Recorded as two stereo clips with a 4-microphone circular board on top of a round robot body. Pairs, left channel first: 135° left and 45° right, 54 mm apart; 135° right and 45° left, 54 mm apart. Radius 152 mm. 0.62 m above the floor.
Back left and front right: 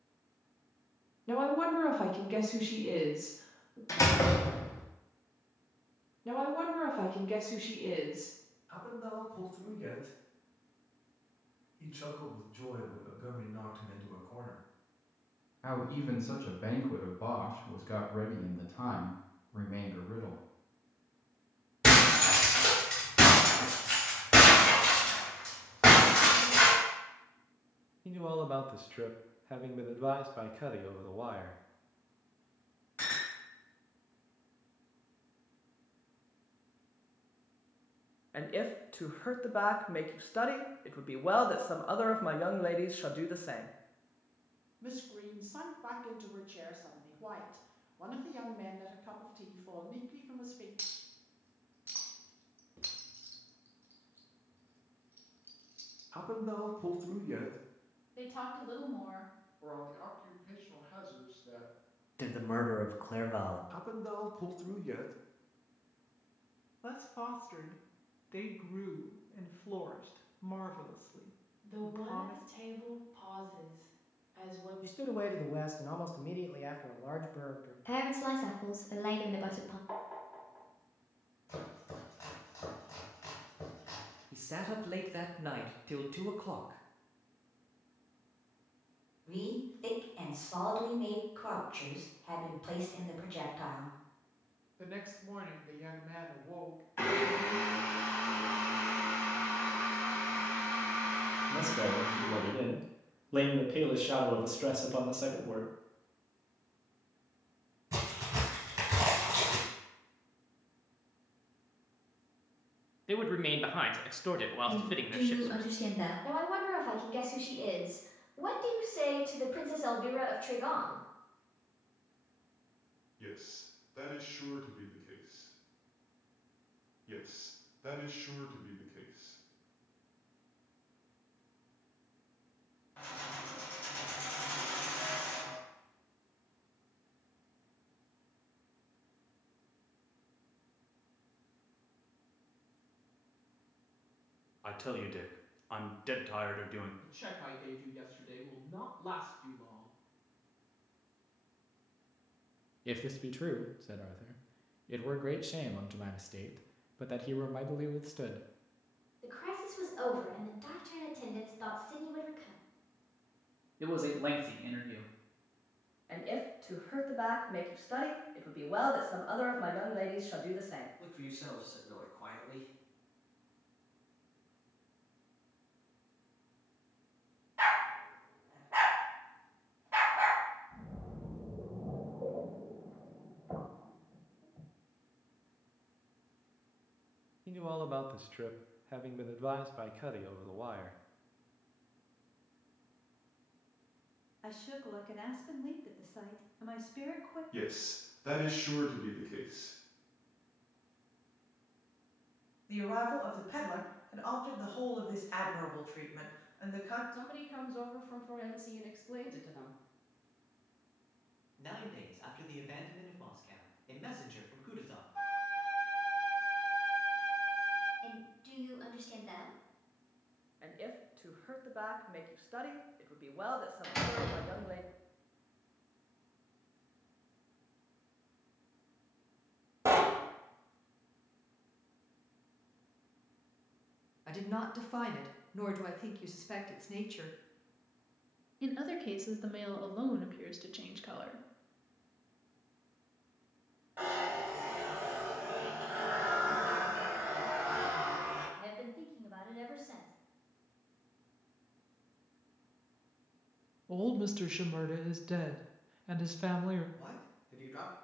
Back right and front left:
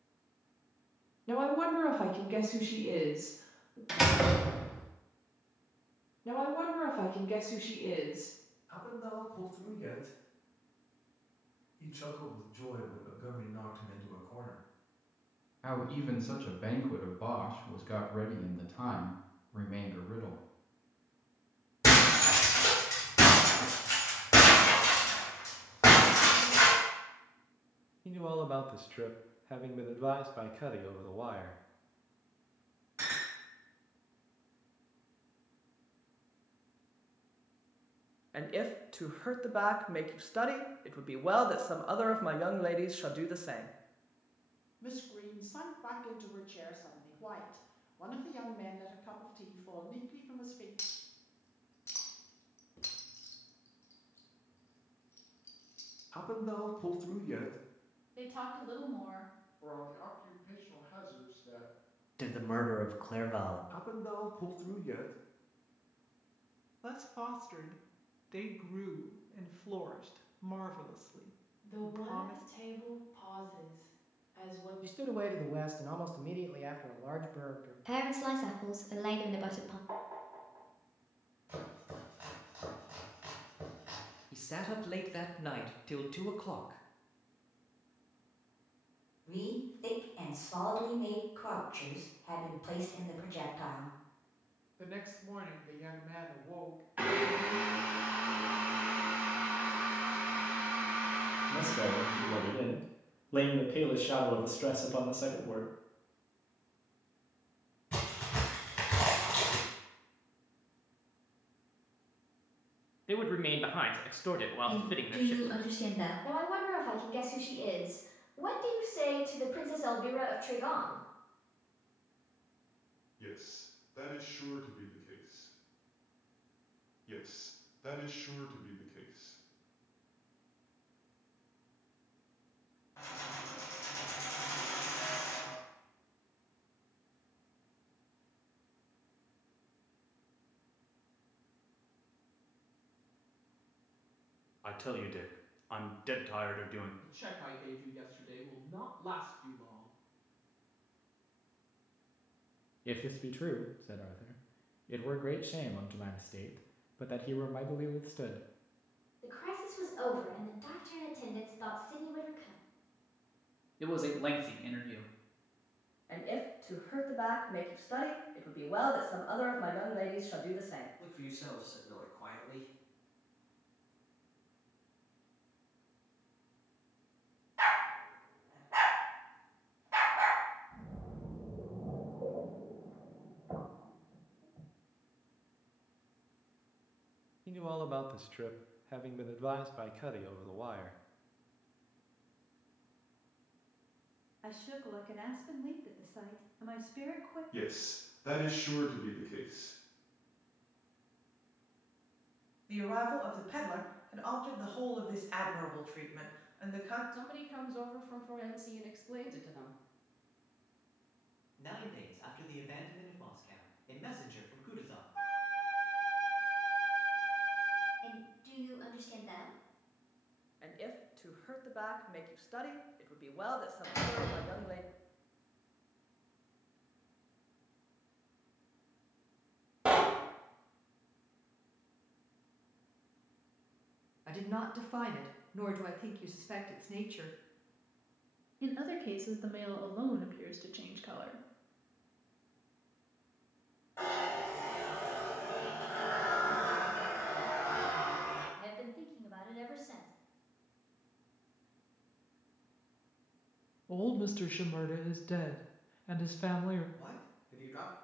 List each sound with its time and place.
1.3 s a woman speaking: 175° left, 0.8 m; by 3.8 s 30° left, 1.6 m
3.9 s a door slam: 125° left, 0.8 m
6.2 s a woman speaking: 145° right, 1.0 m
8.7 s a man speaking: 150° right, 2 m
15.6 s a man speaking: 155° left, 1.2 m
21.8 s breaking glass: 150° right, 1.7 m
28.1 s a man speaking: straight ahead, 0.6 m
33.0 s a clink: 80° left, 1.3 m
38.3 s a woman speaking: 105° left, 0.6 m
44.8 s a woman speaking: 90° right, 1.1 m
50.8 s a clink: 95° right, 0.5 m
56.1 s a man speaking: 65° right, 0.8 m
58.2 s a woman speaking: 95° left, 1.6 m
59.6 s a man speaking: 145° right, 1.6 m
62.2 s a man speaking: 165° left, 0.7 m
63.7 s a man speaking: 130° right, 0.8 m
66.8 s a woman speaking: 115° left, 0.9 m
71.6 s a woman speaking: 105° right, 1.9 m
74.8 s a man speaking: 95° left, 0.7 m
77.8 s a woman speaking: 120° left, 1.0 m
79.9 s tapping: 40° left, 1.1 m
81.5 s chopping: 100° left, 1.4 m
84.3 s a man speaking: 65° right, 0.7 m
89.3 s a woman speaking: 150° right, 1.9 m
94.8 s a woman speaking: 5° left, 1.1 m
97.0 s a blender: 95° left, 1.9 m
101.5 s a man speaking: 110° right, 1.2 m
107.9 s a crack: 75° right, 0.9 m
113.1 s a man speaking: 155° right, 0.7 m
114.7 s a woman speaking: straight behind, 1.0 m
116.2 s a woman speaking: 165° right, 1.6 m
123.2 s a man speaking: 145° right, 1.9 m
127.1 s a man speaking: 65° right, 1.3 m
133.0 s keys jangling: 165° right, 1.5 m
144.6 s a man speaking: 170° right, 0.8 m
147.0 s a woman speaking: 65° left, 1.5 m
152.8 s a man speaking: 130° right, 0.5 m
159.2 s a woman speaking: 150° right, 2.0 m
163.8 s a man speaking: 50° right, 0.7 m
166.1 s a woman speaking: 130° right, 2 m
171.0 s a man speaking: 165° right, 1.8 m
177.6 s a dog barking: 5° left, 0.6 m
180.7 s a splash: 20° left, 1.3 m
187.5 s a man speaking: 10° right, 0.5 m
194.4 s a woman speaking: 70° left, 1.2 m
197.5 s a man speaking: 165° right, 1.7 m
202.7 s a woman speaking: 110° left, 1.5 m
207.1 s a woman speaking: 105° left, 1.0 m
211.6 s a man speaking: 155° right, 1.8 m
215.2 s a flute: 130° right, 1.5 m
218.0 s a woman speaking: 155° right, 1.9 m
220.6 s a woman speaking: 60° right, 0.7 m
223.8 s a door slam: 140° right, 0.9 m
229.8 s knocking: 20° right, 0.7 m
234.3 s a woman speaking: 60° left, 0.9 m
238.6 s a woman speaking: 30° left, 0.7 m
244.0 s a zipper: 100° right, 1.8 m
248.6 s a woman speaking: 50° right, 1.2 m
253.9 s a woman speaking: 110° right, 0.5 m
257.0 s a man speaking: 165° right, 1.4 m